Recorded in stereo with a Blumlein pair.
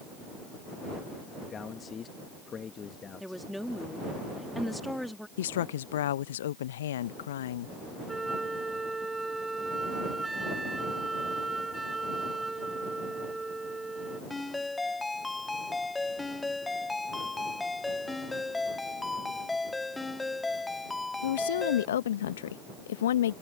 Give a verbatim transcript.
Gowan ceased, prey to his doubts. There was no moon, and the stars were... He struck his brow with his open hand, crying. We were soon in the open country. If one may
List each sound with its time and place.
1.4 s a man speaking: 20° left
3.2 s a woman speaking: straight ahead
5.4 s a woman speaking: 60° left
8.1 s a flute: 10° right
14.3 s a ringtone: 10° left
21.2 s a woman speaking: 60° left